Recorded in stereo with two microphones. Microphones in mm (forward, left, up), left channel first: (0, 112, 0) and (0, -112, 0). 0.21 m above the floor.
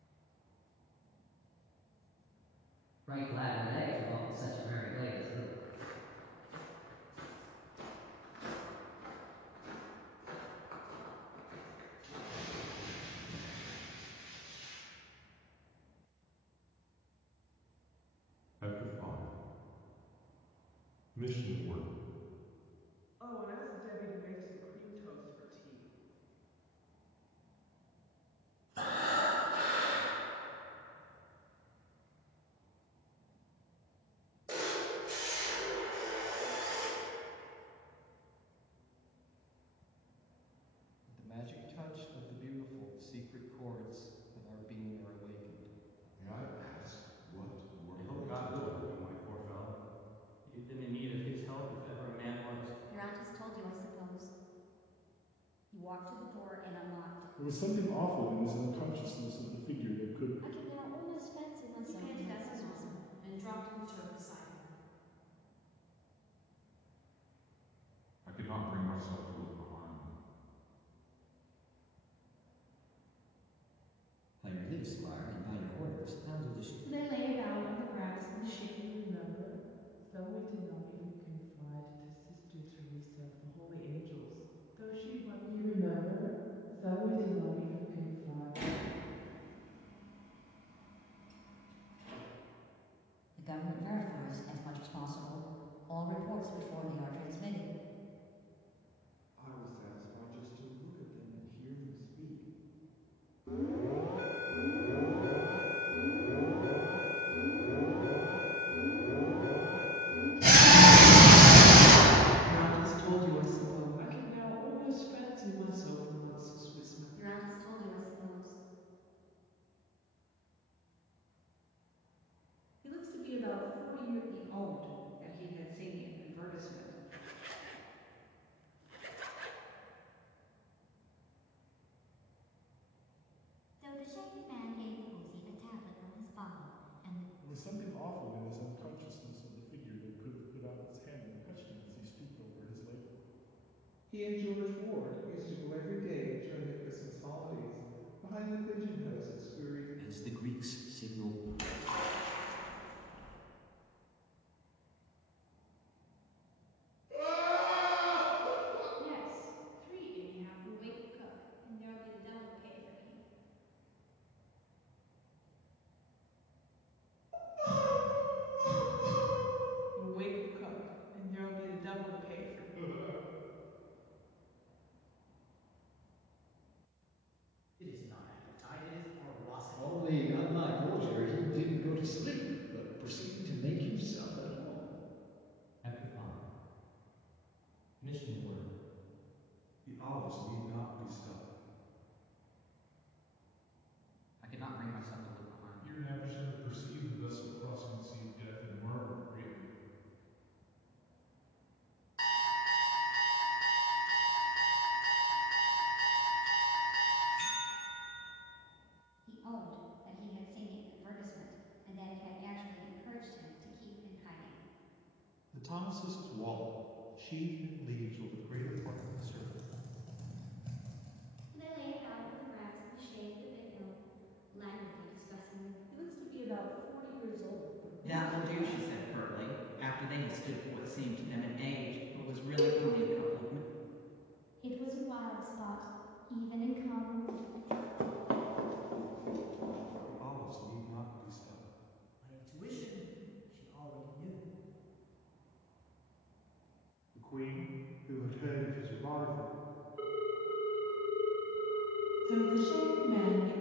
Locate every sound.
3.1 s a man speaking: 20° right (ahead or behind), 2.5 m
5.6 s footsteps: 80° right, 1.1 m; by 12.9 s 40° right (ahead or behind), 4.5 m
12.0 s crumpling: 25° right (ahead or behind), 2.5 m
18.6 s a man speaking: 10° right (ahead or behind), 1.6 m
23.2 s a woman speaking: centre (ahead or behind), 2.0 m
28.8 s breathing: 45° right (ahead or behind), 1.7 m
34.5 s a camera shutter: 20° right (ahead or behind), 2.5 m
41.1 s a man speaking: centre (ahead or behind), 1.0 m
46.2 s a man speaking: 15° left (ahead or behind), 1.6 m
48.0 s a man speaking: 5° left (ahead or behind), 1.5 m
52.9 s a woman speaking: 5° right (ahead or behind), 1.1 m
55.7 s a woman speaking: 10° right (ahead or behind), 1.0 m
57.4 s a man speaking: 25° left (ahead or behind), 1.0 m
60.4 s a woman speaking: 25° right (ahead or behind), 1.0 m
61.9 s a woman speaking: centre (ahead or behind), 1.5 m
68.3 s a man speaking: 15° right (ahead or behind), 1.5 m
74.4 s a man speaking: 25° right (ahead or behind), 1.1 m
76.8 s a woman speaking: 20° left (ahead or behind), 1.2 m
78.8 s a woman speaking: 15° right (ahead or behind), 2 m
85.5 s a woman speaking: 65° right (ahead or behind), 2.5 m
88.5 s a door slam: 30° right (ahead or behind), 2.5 m
93.4 s a woman speaking: 20° left (ahead or behind), 1.0 m
99.4 s a woman speaking: 45° right (ahead or behind), 1.9 m
103.5 s an alarm: 15° left (ahead or behind), 1.2 m
110.4 s a scream: 45° right (ahead or behind), 1.4 m
112.5 s a woman speaking: 35° left (ahead or behind), 1.5 m
114.0 s a woman speaking: 45° right (ahead or behind), 1.5 m
117.2 s a woman speaking: 20° right (ahead or behind), 2.5 m
122.8 s a woman speaking: 35° left (ahead or behind), 1.6 m
124.3 s a woman speaking: 40° right (ahead or behind), 2 m
127.1 s a zipper: 80° right, 0.6 m
133.8 s a woman speaking: centre (ahead or behind), 2.0 m
137.4 s a man speaking: 10° left (ahead or behind), 1.0 m
144.1 s a woman speaking: 50° right (ahead or behind), 2.5 m
150.0 s a man speaking: centre (ahead or behind), 1.1 m
151.5 s a splash: 25° left (ahead or behind), 1.4 m
157.1 s crying: 50° right (ahead or behind), 2 m
159.0 s a woman speaking: 50° right (ahead or behind), 2.5 m
160.6 s a woman speaking: 35° left (ahead or behind), 1.7 m
167.3 s crying: 40° right (ahead or behind), 1.5 m
170.0 s a woman speaking: 5° right (ahead or behind), 1.5 m
172.8 s laughter: 35° right (ahead or behind), 1.9 m
177.8 s a man speaking: 10° right (ahead or behind), 1.9 m
179.8 s a man speaking: 30° right (ahead or behind), 2.0 m
185.8 s a man speaking: 30° left (ahead or behind), 1.7 m
189.9 s a man speaking: 65° right (ahead or behind), 2.5 m
194.4 s a man speaking: 5° left (ahead or behind), 1.2 m
195.8 s a man speaking: 35° left (ahead or behind), 1.9 m
202.2 s an alarm clock: 20° left (ahead or behind), 1.0 m
207.4 s a bell: 5° left (ahead or behind), 1.8 m
209.3 s a woman speaking: 20° right (ahead or behind), 1.7 m
215.5 s a man speaking: 20° right (ahead or behind), 1.0 m
218.5 s typing on a keyboard: 20° right (ahead or behind), 1.9 m
221.5 s a woman speaking: 25° right (ahead or behind), 2.5 m
225.9 s a woman speaking: 20° right (ahead or behind), 1.0 m
228.0 s a woman speaking: 35° left (ahead or behind), 1.5 m
232.6 s a cowbell: 30° right (ahead or behind), 0.8 m
234.6 s a woman speaking: 20° left (ahead or behind), 1.7 m
237.3 s running footsteps: centre (ahead or behind), 1.1 m; by 240.0 s 50° right (ahead or behind), 3 m
240.1 s a man speaking: 20° left (ahead or behind), 1.2 m
242.2 s a man speaking: centre (ahead or behind), 2 m
247.2 s a man speaking: 20° left (ahead or behind), 1.4 m
250.0 s a ringtone: 10° right (ahead or behind), 0.5 m
252.3 s a woman speaking: 25° right (ahead or behind), 1.6 m